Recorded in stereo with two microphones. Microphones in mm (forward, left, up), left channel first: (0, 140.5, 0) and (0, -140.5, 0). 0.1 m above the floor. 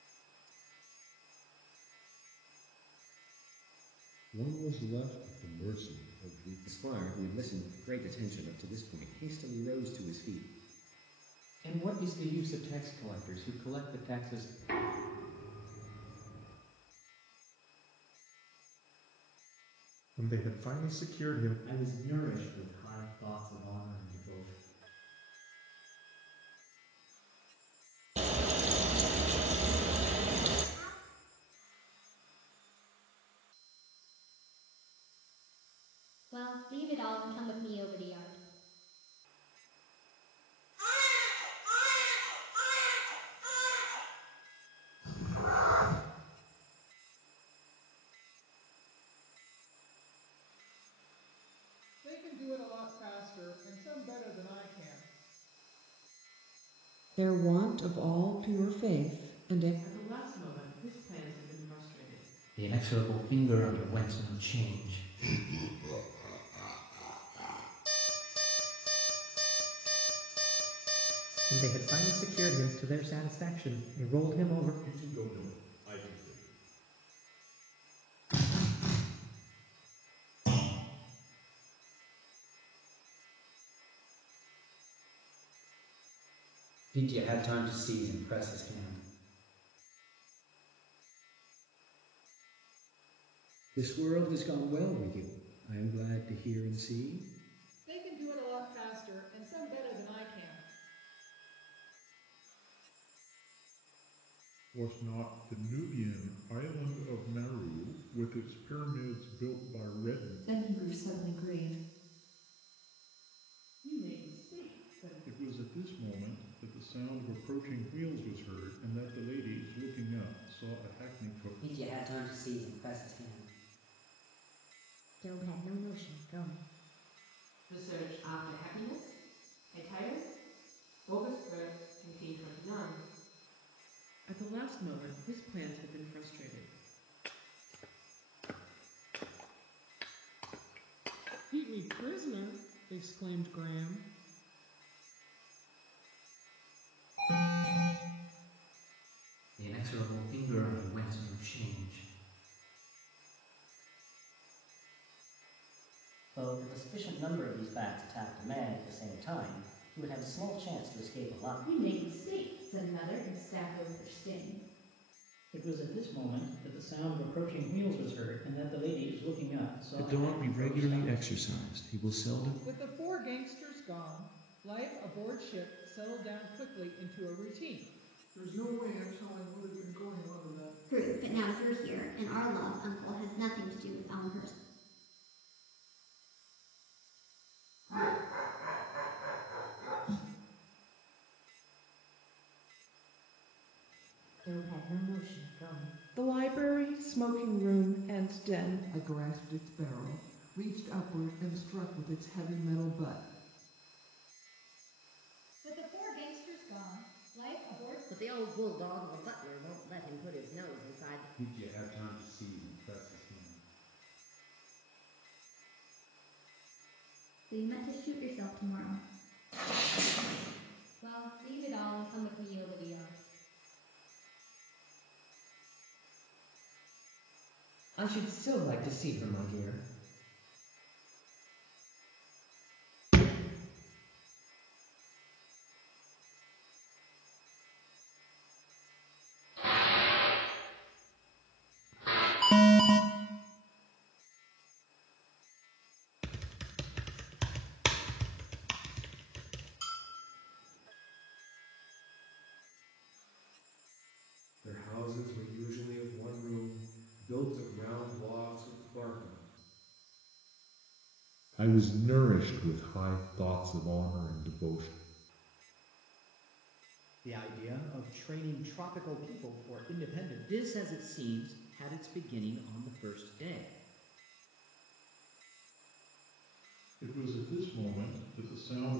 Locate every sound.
4.3 s a man speaking: 30° left (ahead or behind), 1.6 m; by 6.6 s 5° left (ahead or behind), 1.9 m
6.7 s a man speaking: 45° right (ahead or behind), 1.5 m
11.6 s a man speaking: 15° left (ahead or behind), 3.5 m
14.6 s knocking: 40° left (ahead or behind), 1.8 m
20.2 s a man speaking: 15° left (ahead or behind), 1.7 m
21.6 s a man speaking: 50° left (ahead or behind), 3.5 m
28.2 s frying: 25° right (ahead or behind), 1.2 m
30.8 s a child speaking: 65° left (ahead or behind), 2.5 m
36.3 s a woman speaking: 20° left (ahead or behind), 3.5 m
40.8 s a baby crying: 10° right (ahead or behind), 3.5 m
45.0 s a cat meowing: 65° left (ahead or behind), 0.8 m
52.0 s a woman speaking: 15° left (ahead or behind), 3 m
57.2 s a woman speaking: 20° right (ahead or behind), 1.2 m
59.8 s a woman speaking: centre (ahead or behind), 7.5 m
62.6 s a man speaking: 15° left (ahead or behind), 2.5 m
65.2 s laughter: 15° left (ahead or behind), 1.8 m
67.9 s an alarm clock: 20° left (ahead or behind), 1.9 m
71.5 s a man speaking: 5° right (ahead or behind), 1.4 m
74.8 s a man speaking: 25° right (ahead or behind), 4.5 m
78.3 s a drill: 10° left (ahead or behind), 2.0 m
80.5 s a clunk: 45° left (ahead or behind), 2 m
86.9 s a man speaking: 35° right (ahead or behind), 3 m
93.8 s a man speaking: 40° right (ahead or behind), 1.6 m
97.9 s a woman speaking: 55° right (ahead or behind), 1.9 m
104.7 s a man speaking: 30° left (ahead or behind), 1.7 m
110.5 s a woman speaking: 65° left (ahead or behind), 3.5 m
113.8 s a woman speaking: 15° left (ahead or behind), 5 m
115.3 s a man speaking: 45° right (ahead or behind), 1.5 m
121.6 s a man speaking: 15° left (ahead or behind), 4.5 m
125.2 s a woman speaking: 15° left (ahead or behind), 1.3 m
127.7 s a woman speaking: 60° left (ahead or behind), 6 m
134.3 s a woman speaking: 40° right (ahead or behind), 1.8 m
137.2 s chopping: 5° left (ahead or behind), 0.9 m
141.5 s a woman speaking: 20° right (ahead or behind), 1.1 m
147.2 s an alarm: 45° left (ahead or behind), 6 m
149.6 s a man speaking: 50° left (ahead or behind), 5 m
156.4 s a man speaking: centre (ahead or behind), 4.5 m
161.7 s a woman speaking: 70° left (ahead or behind), 4.5 m
165.5 s a man speaking: 35° left (ahead or behind), 5.5 m
170.0 s a man speaking: 40° left (ahead or behind), 1.5 m
172.7 s a woman speaking: 20° right (ahead or behind), 1.9 m
178.3 s a woman speaking: 55° left (ahead or behind), 6.5 m
180.9 s a woman speaking: 65° left (ahead or behind), 3 m
187.9 s laughter: 65° left (ahead or behind), 5 m
190.1 s a snare drum: 15° left (ahead or behind), 1.3 m
194.4 s a woman speaking: 5° left (ahead or behind), 4 m
196.2 s a woman speaking: 5° left (ahead or behind), 2 m
198.9 s a woman speaking: 10° right (ahead or behind), 4 m
205.6 s a woman speaking: 45° right (ahead or behind), 3 m
208.1 s a woman speaking: 30° right (ahead or behind), 1.5 m
211.4 s a man speaking: 40° left (ahead or behind), 2.5 m
217.5 s a woman speaking: 50° left (ahead or behind), 1.6 m
219.5 s a sneeze: 5° left (ahead or behind), 5.5 m
221.0 s a woman speaking: 30° left (ahead or behind), 5 m
228.0 s a man speaking: 30° left (ahead or behind), 3.5 m
233.1 s a thud: 70° right (ahead or behind), 1.5 m
239.6 s dishes clattering: 65° left (ahead or behind), 3 m
242.4 s an alarm: centre (ahead or behind), 1.3 m
246.2 s typing on a keyboard: centre (ahead or behind), 0.9 m
249.8 s a bell: 65° left (ahead or behind), 1.3 m
254.6 s a man speaking: 50° left (ahead or behind), 5.5 m
261.6 s a man speaking: 20° right (ahead or behind), 1.3 m
267.2 s a man speaking: 10° right (ahead or behind), 2.5 m
270.5 s a man speaking: 25° right (ahead or behind), 1.4 m
277.0 s a man speaking: 40° left (ahead or behind), 5 m